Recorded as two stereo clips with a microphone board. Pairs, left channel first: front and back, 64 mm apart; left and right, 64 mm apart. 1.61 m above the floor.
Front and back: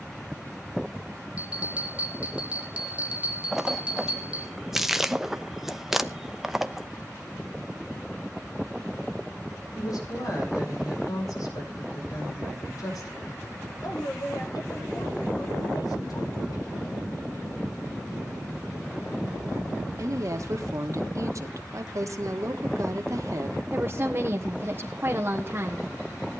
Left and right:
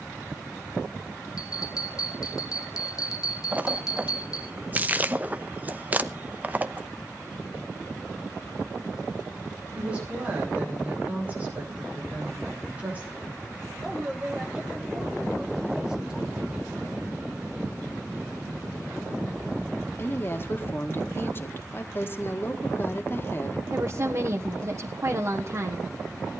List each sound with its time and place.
1.4 s a bell: 110° left, 1.7 m
3.5 s a splash: 105° right, 0.8 m
9.8 s a woman speaking: 20° right, 7.5 m
13.8 s a woman speaking: 10° right, 3.5 m
20.0 s a woman speaking: 145° left, 1.7 m
23.7 s a woman speaking: 125° right, 1.5 m